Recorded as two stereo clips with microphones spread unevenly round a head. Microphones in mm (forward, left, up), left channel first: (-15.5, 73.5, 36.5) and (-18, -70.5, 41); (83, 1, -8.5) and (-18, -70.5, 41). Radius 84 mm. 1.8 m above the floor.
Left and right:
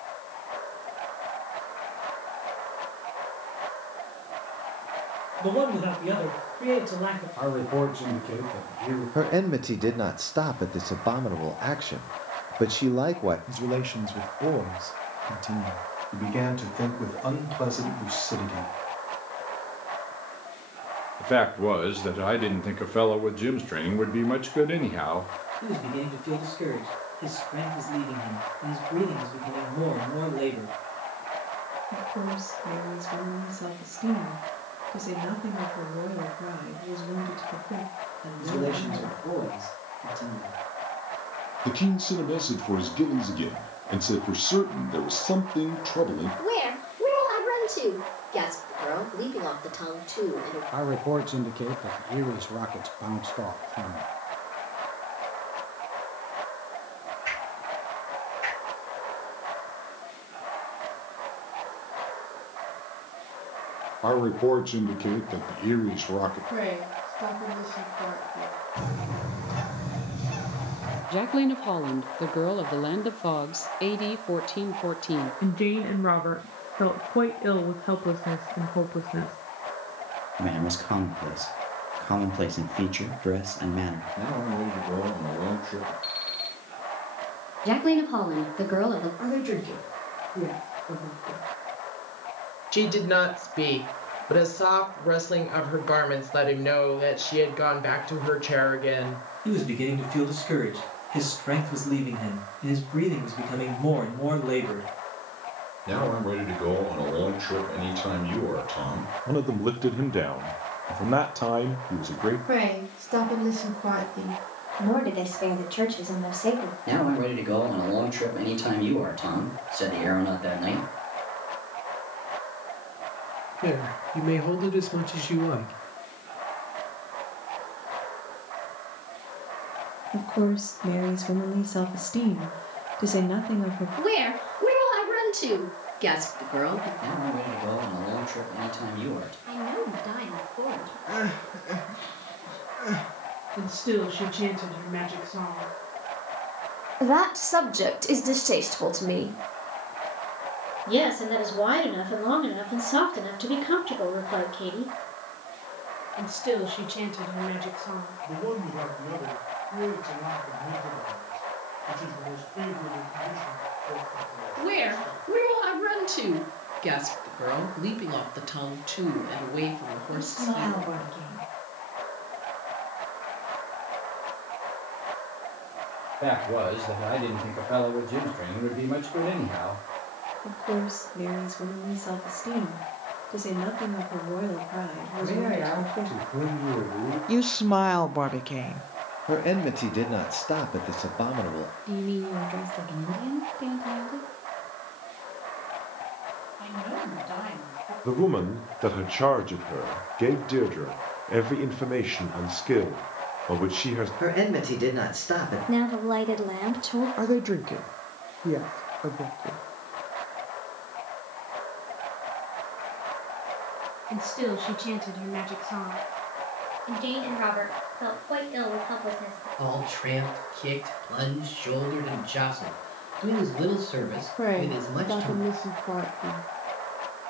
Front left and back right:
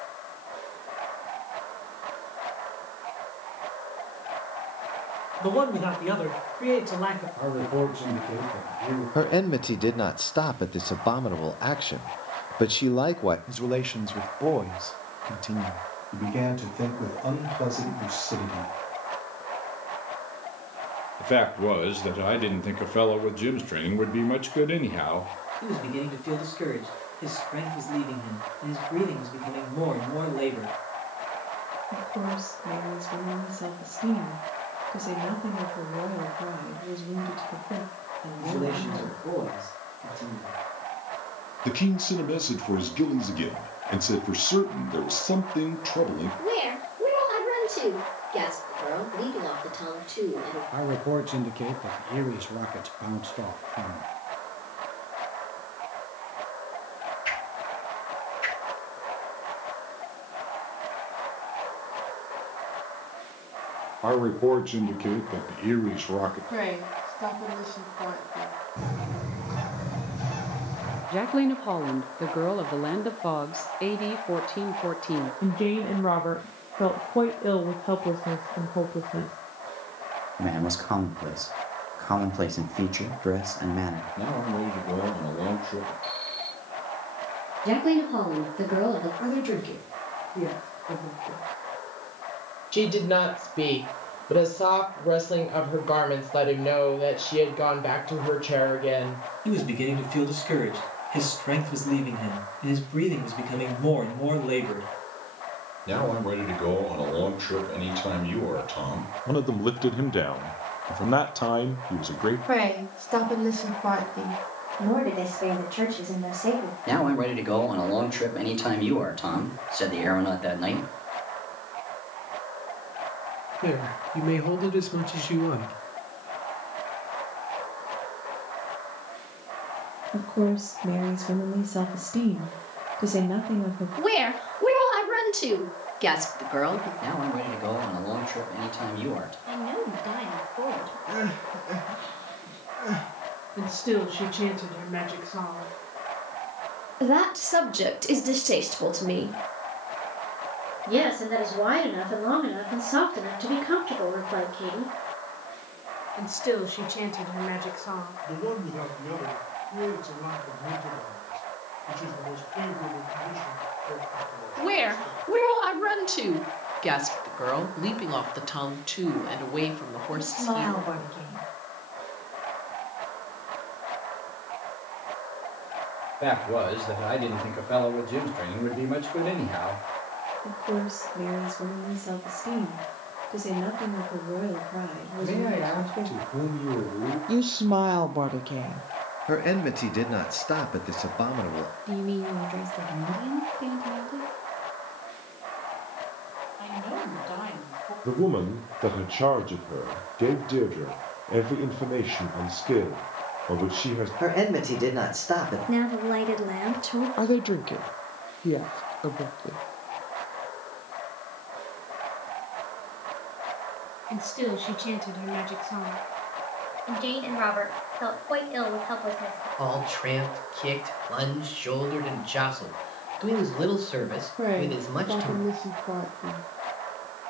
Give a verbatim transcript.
The one without the other creates a lack of... Our reports indicate that you... Her enmity did not stop at this abominable action, but she likewise... His relations with boys continued. He began to think with unpleasant lucidity. The fact was that I didn't think a fellow with Jim's training would be much good anyhow. He was beginning to feel discouraged. His strength was leaving him, and his breathing was becoming more and more labored. Of course, Mary's womanly self-esteem, to say nothing of her royal pride, was wounded to the quick. And his relations with boys continued. The king sent a message for his gillies again, and said for certain there was something troubling. Where? Where'll I run to? Gasped the girl, leaping off the tongue too. And our reports indicate that the Erie's rockets bounced off from... Our reports indicate that the Erie's rocket... Pray, stop and listen quietly. Jacqueline of Holland, the girl of the Land of Fogs, A D fourteen fourteen. And Jane and Robert felt quite ill with helplessness and hopelessness. The man was commonplace. Commonplace in feature, dress, and manner. Now I'm ready to go on a long trip. Jacqueline of Holland, the girl of the... Are they drinking? Yes, abruptly. She did not speak, but a soft rustling of her garments let him know that she had gone back to her chair again. He was beginning to feel discouraged. His strength was leaving him, and his breathing was becoming more and more labored. Now I'm ready to go on a long trip any time you are, Tom. One of them lifted him down, and from that time he was a great... Pray, stop and listen quietly. Nor did they spare the churches and their sacred... Now I'm ready to go on a long trip any time you are, Tom, said the aeronaut that night. There, you may hold it as much as you like. Of course, Mary's womanly self-esteem, to say nothing of her... Where? Where'll I run to? Gasped the girl. Now I'm ready to go on a long trip any time you are. I know you die in the forest. Uh, uh, uh. And still she chanted her magic song. That subject is distasteful to me. Yes, and that is wide enough and long enough and soft enough to be comfortable, replied Katie. And still she chanted her magic song. The one without the other creates a lack of mental balance, which is the most favorable condition for pathological... Where? Where'll I run to? Gasped the girl, leaping off the tongue to and away from the horse's heel. Smile, Barbicane. Fact was that I didn't think a fellow with Jim's training would be much good anyhow. Of course, Mary's womanly self-esteem, to say nothing of her royal pride, was... May I ask to whom you allude? You smile, Barbicane. Her enmity did not stop at this abominable... Do you mean you were dressed like an Indian? Dan demanded. I know you died in the forest. The woman that had charge of her gave Deirdre every information and skill of which she has... Her enmity did not stop at... Now the lighted lamp told... Are they drinking? He asked abruptly. And still she chanted her magic song. And Jane and Robert felt quite ill with helplessness. All tramped, kicked, plunged, shouldered, and jostled, doing as little service Pray, with as much... Stop and listen quietly.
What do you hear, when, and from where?
5.4 s a man speaking: 45° right, 5 m
7.4 s a man speaking: 170° left, 2 m
9.2 s a man speaking: 25° right, 0.5 m
13.5 s a man speaking: 50° right, 0.8 m
16.1 s a man speaking: 170° left, 3.5 m
21.2 s a man speaking: 5° left, 1.1 m
25.6 s a man speaking: 50° right, 3.5 m
31.9 s a woman speaking: 105° right, 1.6 m
38.4 s a man speaking: 145° left, 5 m
41.6 s a man speaking: 30° left, 1.0 m
46.4 s a woman speaking: 160° left, 4.5 m
50.7 s a man speaking: 150° right, 0.7 m
57.2 s a whoosh: 20° right, 4 m
64.0 s a man speaking: 145° left, 1.2 m
66.5 s a woman speaking: 45° right, 4.5 m
68.8 s a bird: 140° left, 4 m
71.1 s a woman speaking: 135° left, 0.6 m
75.4 s a woman speaking: 105° left, 0.6 m
80.4 s a man speaking: 120° right, 1.0 m
84.2 s a man speaking: 20° right, 1.5 m
86.0 s an alarm clock: 175° right, 4.5 m
87.7 s a woman speaking: 170° left, 3.5 m
89.2 s a woman speaking: 10° right, 2.5 m
92.7 s a woman speaking: 100° left, 1.3 m
99.5 s a man speaking: straight ahead, 2.5 m
105.9 s a man speaking: 10° right, 5.5 m
109.3 s a man speaking: 30° right, 0.7 m
112.5 s a woman speaking: 45° right, 3 m
114.8 s a woman speaking: 145° left, 3 m
116.9 s a man speaking: 50° right, 3 m
123.6 s a man speaking: 55° left, 1.1 m
130.1 s a woman speaking: 150° left, 1.3 m
134.0 s a woman speaking: 55° right, 2.5 m
137.0 s a man speaking: 45° right, 3 m
139.5 s a woman speaking: 115° right, 2 m
141.1 s crying: 160° left, 1.5 m
143.6 s a woman speaking: 35° right, 3.5 m
147.0 s a woman speaking: 160° right, 1.4 m
150.9 s a woman speaking: 140° left, 4 m
156.2 s a woman speaking: 35° right, 1.9 m
158.2 s a man speaking: 15° right, 4 m
164.6 s a woman speaking: 55° right, 1.8 m
170.1 s a woman speaking: 40° right, 3 m
176.2 s a man speaking: 20° right, 5 m
180.4 s a woman speaking: 170° left, 4 m
185.2 s a man speaking: 10° right, 3.5 m
187.3 s a woman speaking: 175° left, 0.6 m
189.3 s a man speaking: 35° left, 0.9 m
191.9 s a woman speaking: 170° right, 1.4 m
196.6 s a woman speaking: 10° right, 5 m
198.1 s a man speaking: 175° right, 1.1 m
204.2 s a man speaking: 90° right, 2.0 m
205.7 s a woman speaking: 150° right, 1.2 m
207.2 s a woman speaking: 20° right, 0.6 m
214.1 s a woman speaking: straight ahead, 3 m
216.9 s a woman speaking: 45° right, 4.5 m
219.6 s a man speaking: 60° right, 3 m
224.4 s a woman speaking: 160° left, 0.8 m